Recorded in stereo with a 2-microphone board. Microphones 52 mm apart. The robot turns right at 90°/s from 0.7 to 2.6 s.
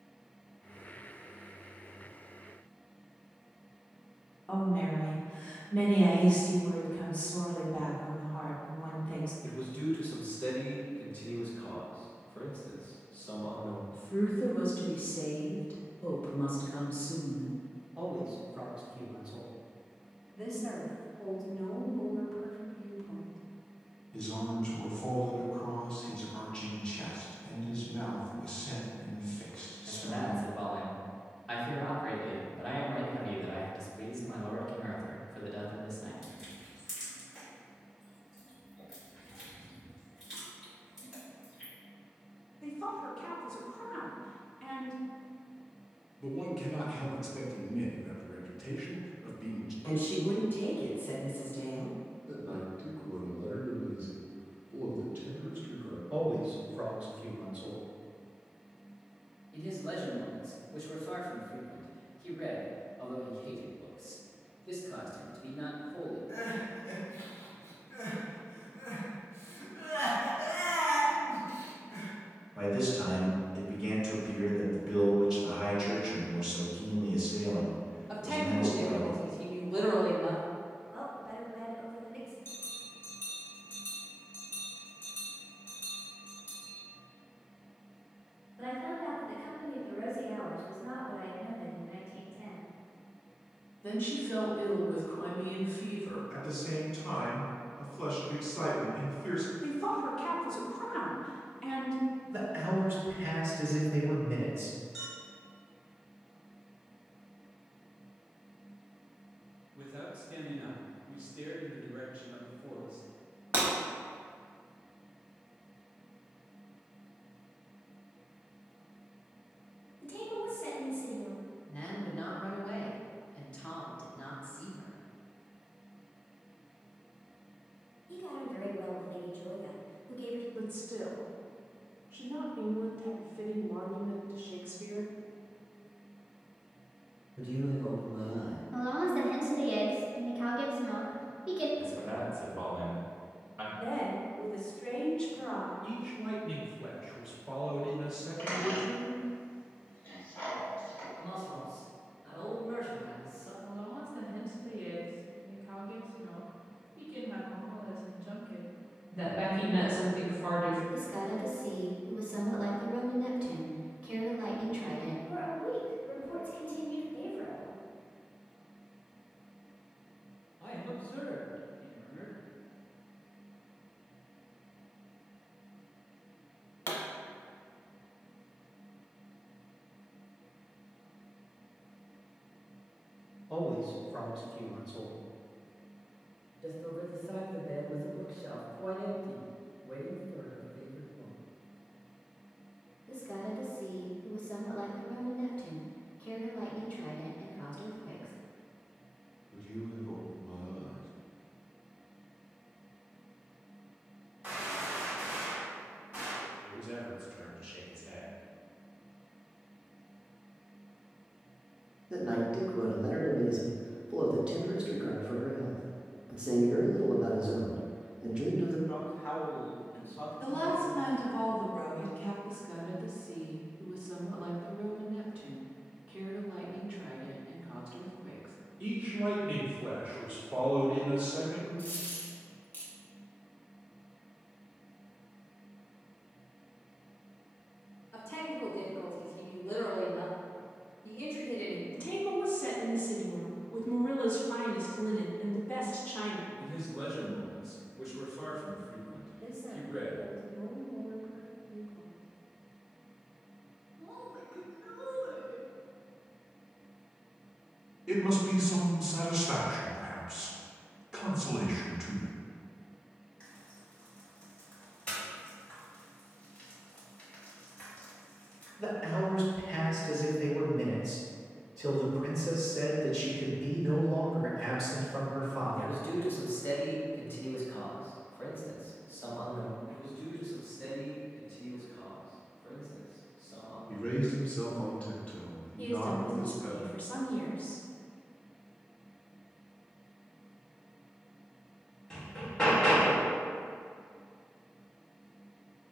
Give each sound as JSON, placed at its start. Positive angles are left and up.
{"t": 4.5, "sound": "a woman speaking", "side_deg": 25, "distance_m": 1.2}
{"t": 9.4, "sound": "a man speaking", "side_deg": 25, "distance_m": 1.1}
{"t": 13.9, "sound": "a woman speaking", "side_deg": 30, "distance_m": 0.8}
{"t": 17.9, "sound": "a man speaking", "side_deg": -20, "distance_m": 1.0}
{"t": 20.3, "sound": "a woman speaking", "side_deg": -5, "distance_m": 0.9}
{"t": 24.1, "sound": "a man speaking", "side_deg": 20, "distance_m": 0.9}
{"t": 29.9, "sound": "a man speaking", "side_deg": 0, "distance_m": 1.0}
{"t": 36.2, "sound": "crushing", "side_deg": -10, "distance_m": 2.0}
{"t": 42.6, "sound": "a woman speaking", "side_deg": 10, "distance_m": 0.9}
{"t": 46.2, "sound": "a man speaking", "side_deg": -5, "distance_m": 0.8}
{"t": 49.8, "sound": "a woman speaking", "side_deg": 40, "distance_m": 1.5}
{"t": 52.3, "sound": "a man speaking", "side_deg": -35, "distance_m": 0.9}
{"t": 56.1, "sound": "a man speaking", "side_deg": -25, "distance_m": 1.1}
{"t": 59.5, "sound": "a man speaking", "side_deg": 5, "distance_m": 1.2}
{"t": 66.3, "sound": "crying", "side_deg": 55, "distance_m": 1.1}
{"t": 72.5, "sound": "a man speaking", "side_deg": -15, "distance_m": 1.6}
{"t": 78.1, "sound": "a woman speaking", "side_deg": -15, "distance_m": 0.9}
{"t": 80.9, "sound": "a woman speaking", "side_deg": -15, "distance_m": 1.5}
{"t": 82.5, "sound": "a bell", "side_deg": 40, "distance_m": 0.8}
{"t": 88.6, "sound": "a woman speaking", "side_deg": -30, "distance_m": 1.4}
{"t": 93.8, "sound": "a woman speaking", "side_deg": 40, "distance_m": 1.4}
{"t": 96.3, "sound": "a man speaking", "side_deg": 0, "distance_m": 1.3}
{"t": 99.6, "sound": "a woman speaking", "side_deg": 10, "distance_m": 0.7}
{"t": 102.3, "sound": "a man speaking", "side_deg": -50, "distance_m": 1.0}
{"t": 104.9, "sound": "a clink", "side_deg": -10, "distance_m": 1.1}
{"t": 109.8, "sound": "a man speaking", "side_deg": -35, "distance_m": 1.0}
{"t": 113.5, "sound": "breaking glass", "side_deg": -45, "distance_m": 0.9}
{"t": 120.0, "sound": "a woman speaking", "side_deg": 35, "distance_m": 1.2}
{"t": 121.7, "sound": "a woman speaking", "side_deg": 25, "distance_m": 0.8}
{"t": 128.1, "sound": "a woman speaking", "side_deg": 45, "distance_m": 1.0}
{"t": 130.5, "sound": "a woman speaking", "side_deg": -45, "distance_m": 0.9}
{"t": 137.4, "sound": "a man speaking", "side_deg": -40, "distance_m": 1.2}
{"t": 138.7, "sound": "a woman speaking", "side_deg": -20, "distance_m": 0.7}
{"t": 141.8, "sound": "a man speaking", "side_deg": -50, "distance_m": 1.7}
{"t": 143.7, "sound": "a woman speaking", "side_deg": 15, "distance_m": 0.7}
{"t": 145.8, "sound": "a man speaking", "side_deg": -15, "distance_m": 1.5}
{"t": 148.4, "sound": "a squeak", "side_deg": 25, "distance_m": 1.3}
{"t": 151.1, "sound": "a man speaking", "side_deg": 5, "distance_m": 1.6}
{"t": 153.6, "sound": "a woman speaking", "side_deg": -35, "distance_m": 0.8}
{"t": 159.1, "sound": "a woman speaking", "side_deg": -25, "distance_m": 1.9}
{"t": 160.9, "sound": "a woman speaking", "side_deg": -25, "distance_m": 1.6}
{"t": 165.3, "sound": "a woman speaking", "side_deg": 30, "distance_m": 1.5}
{"t": 170.6, "sound": "a man speaking", "side_deg": 25, "distance_m": 0.7}
{"t": 176.9, "sound": "a pop", "side_deg": 60, "distance_m": 0.7}
{"t": 183.5, "sound": "a man speaking", "side_deg": -15, "distance_m": 1.7}
{"t": 186.6, "sound": "a man speaking", "side_deg": -10, "distance_m": 1.3}
{"t": 193.1, "sound": "a woman speaking", "side_deg": 25, "distance_m": 1.2}
{"t": 199.5, "sound": "a man speaking", "side_deg": 10, "distance_m": 1.0}
{"t": 204.4, "sound": "a gunshot", "side_deg": -30, "distance_m": 1.3}
{"t": 206.7, "sound": "a man speaking", "side_deg": -20, "distance_m": 0.8}
{"t": 212.1, "sound": "a man speaking", "side_deg": -20, "distance_m": 0.7}
{"t": 218.9, "sound": "a man speaking", "side_deg": 45, "distance_m": 1.0}
{"t": 220.4, "sound": "a woman speaking", "side_deg": 30, "distance_m": 1.1}
{"t": 222.4, "sound": "a woman speaking", "side_deg": -20, "distance_m": 0.8}
{"t": 228.8, "sound": "a man speaking", "side_deg": -25, "distance_m": 0.9}
{"t": 231.8, "sound": "a dropped coin", "side_deg": 35, "distance_m": 0.8}
{"t": 238.1, "sound": "a woman speaking", "side_deg": 45, "distance_m": 1.3}
{"t": 241.9, "sound": "a woman speaking", "side_deg": 25, "distance_m": 0.8}
{"t": 246.6, "sound": "a man speaking", "side_deg": -5, "distance_m": 1.3}
{"t": 249.3, "sound": "a woman speaking", "side_deg": -20, "distance_m": 1.2}
{"t": 254.0, "sound": "a woman speaking", "side_deg": -25, "distance_m": 1.6}
{"t": 258.1, "sound": "a man speaking", "side_deg": -10, "distance_m": 0.7}
{"t": 263.4, "sound": "frying", "side_deg": 20, "distance_m": 1.6}
{"t": 268.8, "sound": "a man speaking", "side_deg": -5, "distance_m": 1.7}
{"t": 275.8, "sound": "a man speaking", "side_deg": 45, "distance_m": 0.9}
{"t": 279.9, "sound": "a man speaking", "side_deg": 10, "distance_m": 1.6}
{"t": 283.9, "sound": "a man speaking", "side_deg": 20, "distance_m": 0.9}
{"t": 285.8, "sound": "a woman speaking", "side_deg": 30, "distance_m": 0.7}
{"t": 292.1, "sound": "hammering", "side_deg": 10, "distance_m": 1.1}